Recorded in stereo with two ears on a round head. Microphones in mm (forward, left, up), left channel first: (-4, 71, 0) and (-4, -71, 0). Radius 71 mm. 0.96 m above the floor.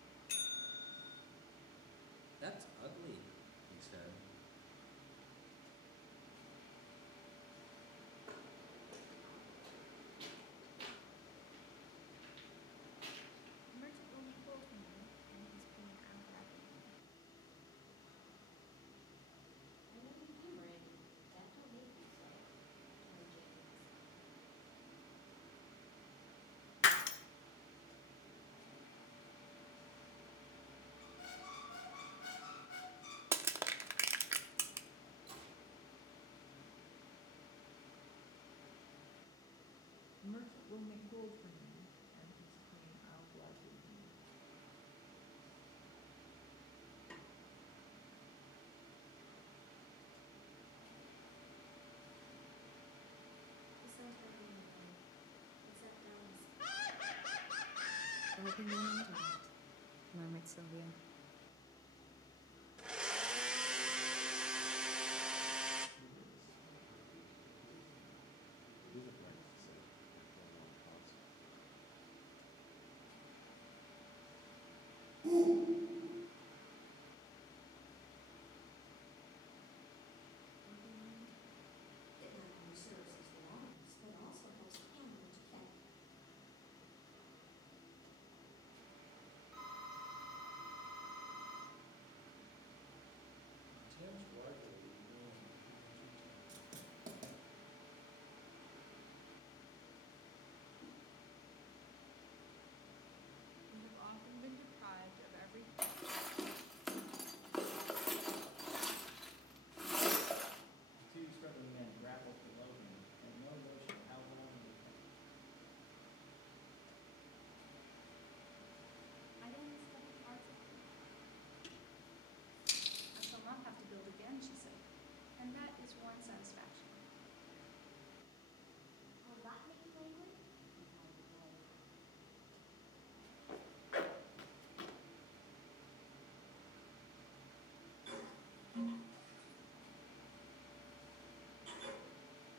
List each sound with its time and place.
0.3 s a bell: 65° left (ahead or behind), 2 m
2.4 s a man speaking: 75° right (ahead or behind), 1.6 m
8.3 s footsteps: 25° right (ahead or behind), 5 m; by 13.6 s 45° right (ahead or behind), 8 m
13.7 s a woman speaking: 55° left (ahead or behind), 1.1 m
19.9 s a woman speaking: 40° left (ahead or behind), 8 m
26.8 s breaking glass: 80° left, 1.5 m
31.0 s a squeak: 85° left, 3 m
33.3 s crushing: 15° right (ahead or behind), 0.6 m
35.3 s a gunshot: 35° right (ahead or behind), 1.9 m
40.2 s a woman speaking: 50° left (ahead or behind), 1.2 m
47.1 s a snare drum: 5° left (ahead or behind), 1.9 m
53.8 s a woman speaking: 75° right (ahead or behind), 3.5 m
56.6 s laughter: 50° left (ahead or behind), 1.3 m
58.4 s a woman speaking: 20° right (ahead or behind), 0.5 m
62.8 s a blender: 5° right (ahead or behind), 0.8 m
66.0 s a man speaking: 50° left (ahead or behind), 3 m
68.9 s a man speaking: 45° left (ahead or behind), 0.7 m
75.2 s a shout: 25° right (ahead or behind), 0.8 m
80.6 s a woman speaking: centre (ahead or behind), 2 m
82.2 s a woman speaking: 30° left (ahead or behind), 7.5 m
84.7 s a snare drum: 75° left (ahead or behind), 2 m
89.5 s a phone ringing: centre (ahead or behind), 7.5 m
93.7 s a man speaking: 75° right (ahead or behind), 4.5 m
96.5 s writing: 50° right (ahead or behind), 2.0 m
100.8 s a whoosh: 35° left (ahead or behind), 4.5 m
103.7 s a woman speaking: 75° right (ahead or behind), 1.0 m
105.8 s dishes clattering: centre (ahead or behind), 1.4 m
111.0 s a man speaking: 75° left (ahead or behind), 1.7 m
113.9 s a snare drum: 70° left (ahead or behind), 0.5 m
119.4 s a woman speaking: 15° left (ahead or behind), 3 m
121.6 s a crack: 45° left (ahead or behind), 3.5 m
123.2 s a woman speaking: 60° right (ahead or behind), 1.8 m
129.2 s a woman speaking: 20° right (ahead or behind), 1.8 m
133.5 s a zipper: 85° left, 1.5 m
138.1 s a toilet flushing: 50° right (ahead or behind), 6 m